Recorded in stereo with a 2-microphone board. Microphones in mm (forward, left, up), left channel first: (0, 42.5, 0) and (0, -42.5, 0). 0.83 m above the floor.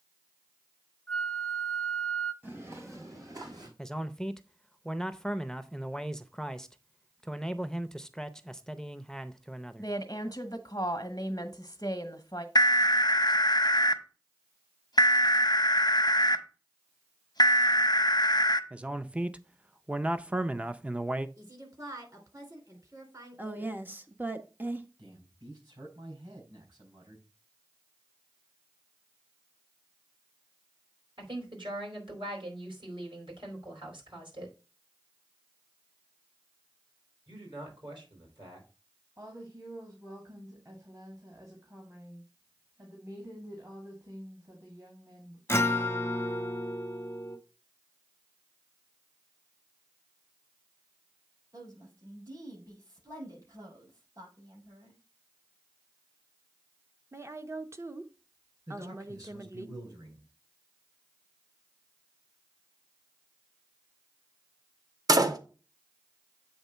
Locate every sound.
1.1 s a flute: 10° left (ahead or behind), 1.0 m
2.4 s footsteps: 25° right (ahead or behind), 2.5 m; by 3.7 s 55° right (ahead or behind), 2.5 m
3.8 s a man speaking: 5° left (ahead or behind), 0.5 m
9.8 s a woman speaking: 40° left (ahead or behind), 1.1 m
12.6 s an alarm: 55° left (ahead or behind), 0.7 m
18.7 s a man speaking: 15° right (ahead or behind), 0.5 m
21.4 s a woman speaking: 45° right (ahead or behind), 3.5 m
23.4 s a woman speaking: 25° right (ahead or behind), 1.0 m
25.0 s a man speaking: 60° right (ahead or behind), 5 m
31.2 s a woman speaking: 75° right (ahead or behind), 4 m
37.3 s a man speaking: 70° right (ahead or behind), 4.5 m
39.2 s a woman speaking: 45° right (ahead or behind), 2 m
45.5 s a guitar: 30° left (ahead or behind), 0.7 m
51.5 s a woman speaking: 45° right (ahead or behind), 6.5 m
57.1 s a woman speaking: 35° right (ahead or behind), 0.8 m
58.7 s a man speaking: 50° right (ahead or behind), 6 m
65.1 s a door slam: 50° right (ahead or behind), 0.9 m